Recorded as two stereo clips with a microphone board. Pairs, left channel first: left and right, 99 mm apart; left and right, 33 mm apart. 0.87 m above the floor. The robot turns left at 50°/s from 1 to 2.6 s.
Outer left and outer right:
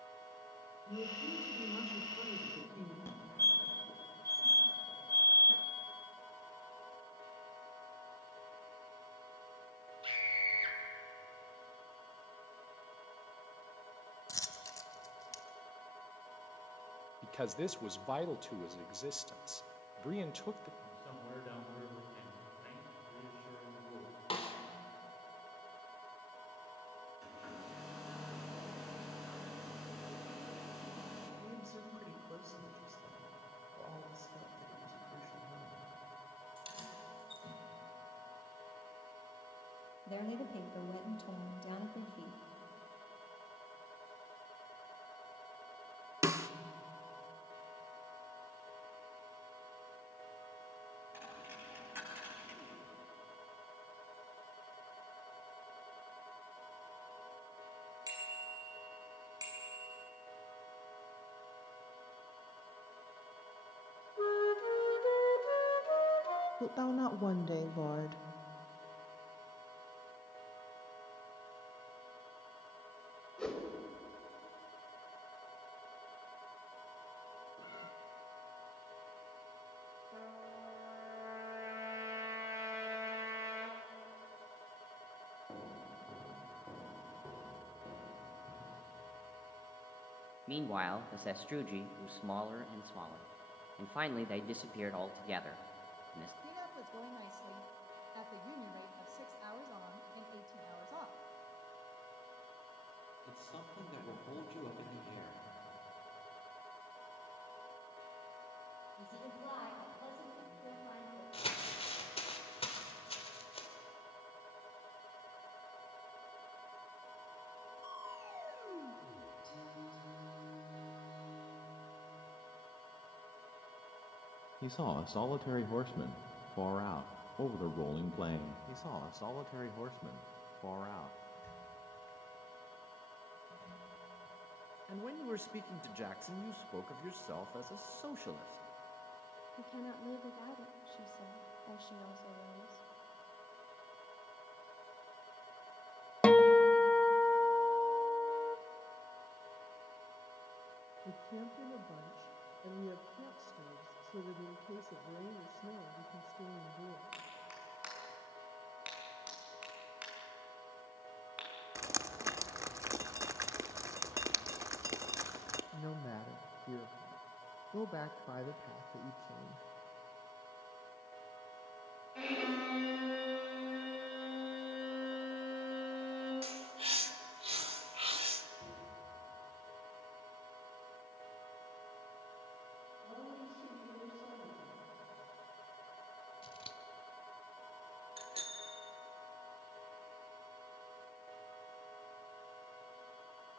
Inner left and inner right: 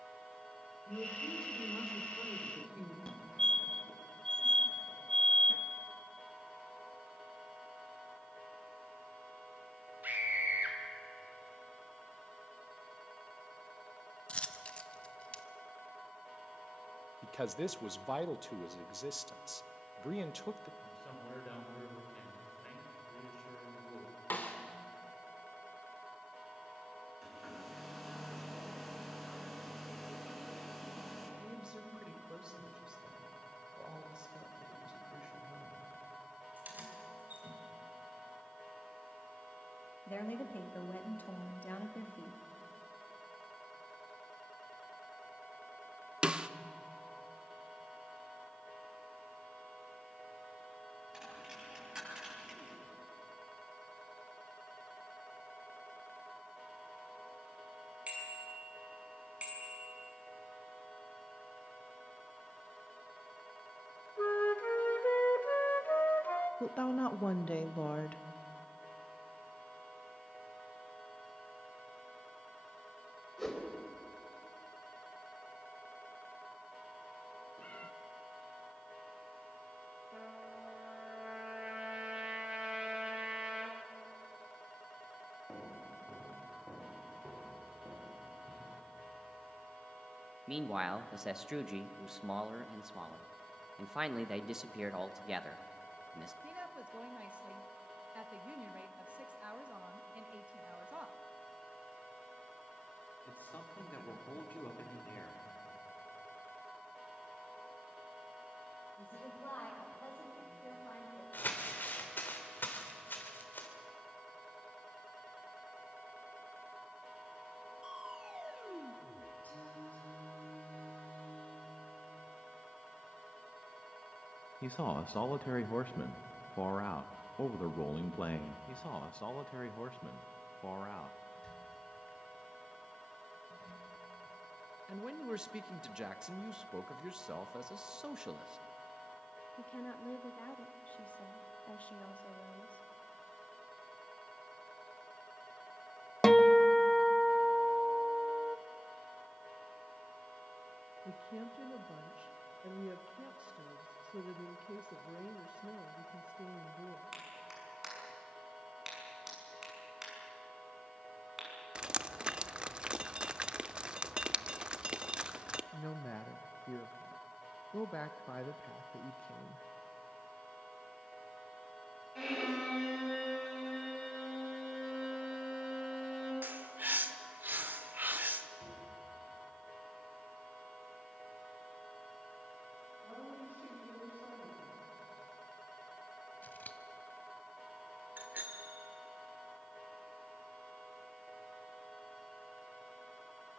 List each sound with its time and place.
0.9 s a woman speaking: 45° left, 3.5 m; by 3.0 s 35° right, 3.5 m
3.1 s a fire alarm: 25° left (ahead or behind), 2 m
10.0 s a scream: 65° right (ahead or behind), 4.5 m
14.3 s a dropped coin: 35° left (ahead or behind), 1.0 m
17.2 s a man speaking: 5° right (ahead or behind), 0.6 m
20.8 s a man speaking: 20° left (ahead or behind), 4.5 m
24.3 s a snare drum: 70° left (ahead or behind), 2.5 m
27.2 s a hair dryer: centre (ahead or behind), 6 m
31.4 s a woman speaking: 30° right (ahead or behind), 3 m
36.6 s keys jangling: 65° right (ahead or behind), 3.5 m
40.1 s a woman speaking: 65° left (ahead or behind), 1.9 m
46.2 s a snare drum: 30° right (ahead or behind), 0.8 m
51.1 s a dropped coin: 20° right (ahead or behind), 8.5 m
58.1 s a bicycle bell: 40° right (ahead or behind), 5.5 m
64.2 s a flute: 60° left (ahead or behind), 1.3 m
66.6 s a woman speaking: 40° left (ahead or behind), 0.9 m
73.4 s a whoosh: 10° left (ahead or behind), 3.5 m
77.6 s a cat meowing: 40° left (ahead or behind), 1.1 m
80.1 s a trumpet: 30° right (ahead or behind), 3.5 m
85.5 s footsteps: 25° right (ahead or behind), 9.5 m; by 88.8 s 20° right (ahead or behind), 6.5 m
90.5 s a man speaking: 15° right (ahead or behind), 0.9 m
96.4 s a woman speaking: 40° right (ahead or behind), 1.3 m
103.2 s a man speaking: 70° left (ahead or behind), 3 m
109.0 s a woman speaking: 70° left (ahead or behind), 4 m
111.3 s crumpling: 75° left (ahead or behind), 3 m
117.8 s crushing: 25° right (ahead or behind), 1.0 m
119.4 s singing: 55° left (ahead or behind), 4 m
124.6 s a man speaking: 50° left (ahead or behind), 0.6 m
128.7 s a man speaking: 35° left (ahead or behind), 0.6 m
131.3 s a squeak: 25° left (ahead or behind), 2.5 m
134.9 s a man speaking: 25° right (ahead or behind), 0.8 m
139.6 s a woman speaking: 50° left (ahead or behind), 1.2 m
146.2 s a guitar: 10° left (ahead or behind), 0.7 m
151.1 s a woman speaking: 35° right (ahead or behind), 0.8 m
157.1 s a clap: 15° right (ahead or behind), 6.5 m
161.8 s dripping: 30° right (ahead or behind), 0.6 m
165.7 s a man speaking: 35° left (ahead or behind), 0.5 m
172.2 s a violin: 5° right (ahead or behind), 6.5 m
176.4 s a bird: 75° right (ahead or behind), 1.1 m
178.6 s a drawer: 45° right (ahead or behind), 10 m
183.0 s a woman speaking: 85° right, 10 m
186.4 s scissors: 60° left (ahead or behind), 1.1 m
188.2 s a bicycle bell: 70° right (ahead or behind), 2 m